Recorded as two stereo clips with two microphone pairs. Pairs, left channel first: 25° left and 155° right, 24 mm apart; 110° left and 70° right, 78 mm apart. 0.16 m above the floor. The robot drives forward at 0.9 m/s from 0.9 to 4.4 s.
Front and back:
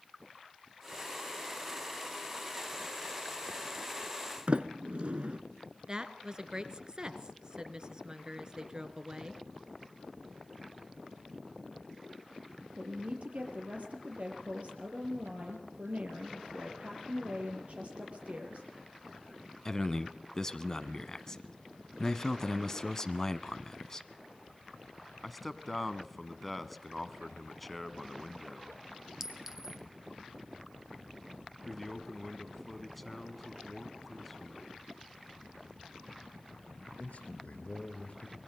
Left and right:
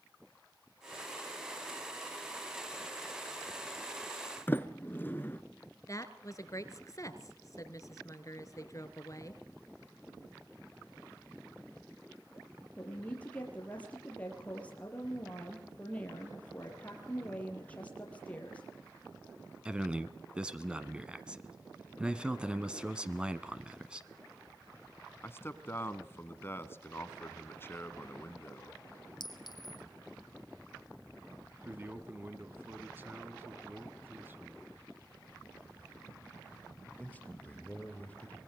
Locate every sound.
4.5 s a sliding door: 175° left, 0.8 m
5.9 s a woman speaking: 150° left, 1.9 m
12.8 s a woman speaking: 175° right, 4.5 m
19.6 s a man speaking: 5° right, 1.1 m
25.2 s a man speaking: 105° left, 1.4 m
29.2 s a clink: 135° left, 2 m
31.6 s a man speaking: 55° right, 1.5 m
37.0 s a man speaking: 40° left, 2.5 m